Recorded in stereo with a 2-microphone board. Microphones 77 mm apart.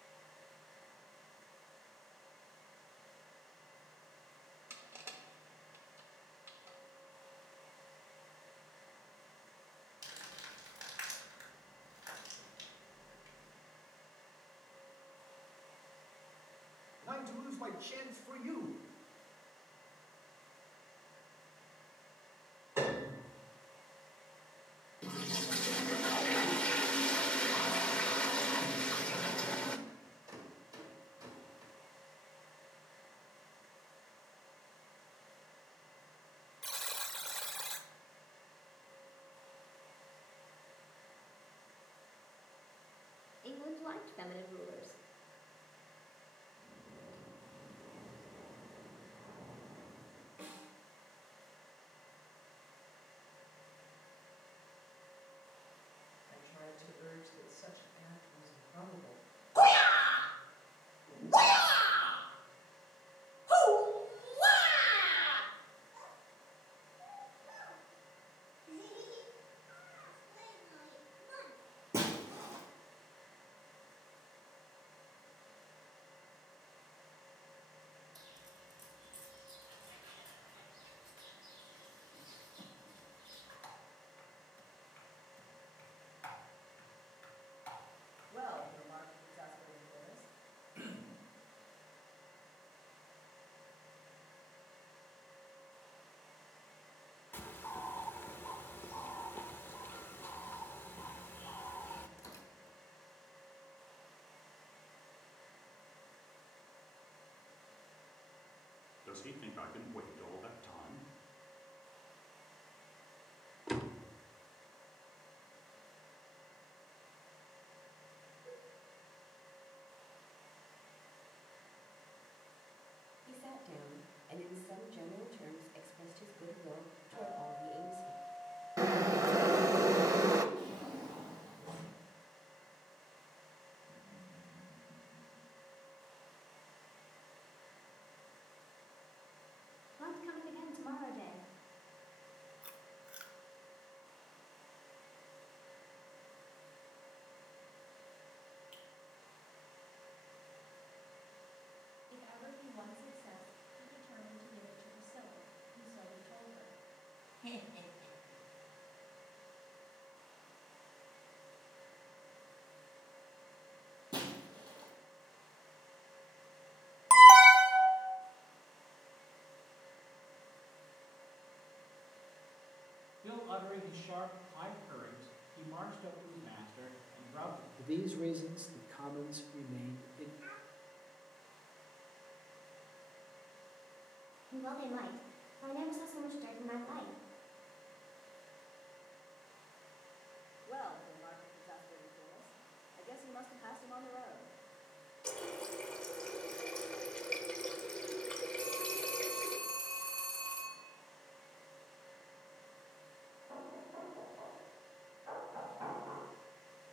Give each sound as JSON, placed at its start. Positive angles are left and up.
{"t": 4.7, "sound": "crushing", "side_deg": -30, "distance_m": 0.8}
{"t": 10.0, "sound": "crumpling", "side_deg": -55, "distance_m": 2.5}
{"t": 17.0, "sound": "a man speaking", "side_deg": -40, "distance_m": 1.6}
{"t": 22.8, "sound": "a piano", "side_deg": -35, "distance_m": 1.9}
{"t": 25.0, "sound": "a toilet flushing", "side_deg": 15, "distance_m": 0.6}
{"t": 29.9, "sound": "a rattle", "side_deg": -55, "distance_m": 1.8}
{"t": 36.6, "sound": "a buzzer", "side_deg": 0, "distance_m": 0.7}
{"t": 43.4, "sound": "a woman speaking", "side_deg": 20, "distance_m": 0.8}
{"t": 46.6, "sound": "snoring", "side_deg": -60, "distance_m": 3.0}
{"t": 50.4, "sound": "a snare drum", "side_deg": -25, "distance_m": 0.9}
{"t": 56.3, "sound": "a woman speaking", "side_deg": 45, "distance_m": 2.0}
{"t": 59.5, "sound": "a shout", "side_deg": 45, "distance_m": 2.0}
{"t": 65.9, "sound": "a child speaking", "side_deg": -20, "distance_m": 3.0}
{"t": 71.9, "sound": "breaking glass", "side_deg": -45, "distance_m": 3.5}
{"t": 78.2, "sound": "footsteps", "side_deg": -60, "distance_m": 1.3}
{"t": 83.6, "sound": "typing on a keyboard", "side_deg": 20, "distance_m": 2.0}
{"t": 88.3, "sound": "a woman speaking", "side_deg": -35, "distance_m": 2.0}
{"t": 90.8, "sound": "throat clearing", "side_deg": -45, "distance_m": 2.0}
{"t": 97.3, "sound": "a bird", "side_deg": 30, "distance_m": 0.5}
{"t": 102.2, "sound": "tearing paper", "side_deg": 40, "distance_m": 1.2}
{"t": 109.0, "sound": "a man speaking", "side_deg": 20, "distance_m": 1.1}
{"t": 113.7, "sound": "a door slam", "side_deg": 0, "distance_m": 0.7}
{"t": 118.5, "sound": "a cowbell", "side_deg": -75, "distance_m": 3.0}
{"t": 123.3, "sound": "a woman speaking", "side_deg": -25, "distance_m": 1.5}
{"t": 127.1, "sound": "a guitar", "side_deg": -10, "distance_m": 1.5}
{"t": 128.8, "sound": "boiling", "side_deg": -45, "distance_m": 0.5}
{"t": 130.6, "sound": "a drawer", "side_deg": -80, "distance_m": 4.0}
{"t": 133.9, "sound": "laughter", "side_deg": -10, "distance_m": 2.5}
{"t": 140.0, "sound": "a woman speaking", "side_deg": 20, "distance_m": 2.0}
{"t": 142.6, "sound": "chewing", "side_deg": -15, "distance_m": 0.7}
{"t": 148.7, "sound": "a finger snap", "side_deg": -15, "distance_m": 2.5}
{"t": 152.1, "sound": "a woman speaking", "side_deg": -65, "distance_m": 2.5}
{"t": 157.4, "sound": "laughter", "side_deg": 5, "distance_m": 3.0}
{"t": 164.1, "sound": "breaking glass", "side_deg": -70, "distance_m": 2.0}
{"t": 167.1, "sound": "an alarm", "side_deg": -10, "distance_m": 0.7}
{"t": 173.2, "sound": "a man speaking", "side_deg": -60, "distance_m": 2.5}
{"t": 177.8, "sound": "a man speaking", "side_deg": -15, "distance_m": 0.8}
{"t": 180.4, "sound": "a child speaking", "side_deg": -25, "distance_m": 2.0}
{"t": 184.5, "sound": "a woman speaking", "side_deg": -50, "distance_m": 2.0}
{"t": 190.7, "sound": "a woman speaking", "side_deg": 30, "distance_m": 0.9}
{"t": 195.2, "sound": "a running tap", "side_deg": 10, "distance_m": 0.7}
{"t": 198.6, "sound": "a phone ringing", "side_deg": -70, "distance_m": 2.0}
{"t": 203.5, "sound": "knocking", "side_deg": -50, "distance_m": 3.0}